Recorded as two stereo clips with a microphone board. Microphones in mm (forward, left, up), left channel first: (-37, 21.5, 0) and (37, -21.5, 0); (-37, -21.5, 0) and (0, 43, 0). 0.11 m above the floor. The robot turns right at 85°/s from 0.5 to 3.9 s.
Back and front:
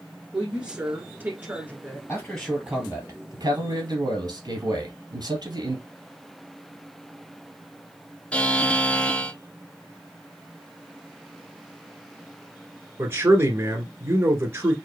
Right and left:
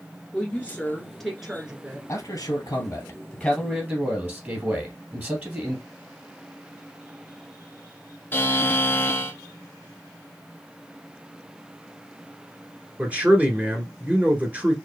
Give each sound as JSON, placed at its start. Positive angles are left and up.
{"t": 0.3, "sound": "a woman speaking", "azimuth_deg": -100, "distance_m": 1.3}
{"t": 2.1, "sound": "a man speaking", "azimuth_deg": -155, "distance_m": 2.5}
{"t": 8.3, "sound": "a buzzer", "azimuth_deg": -145, "distance_m": 0.6}
{"t": 13.0, "sound": "a man speaking", "azimuth_deg": 5, "distance_m": 1.4}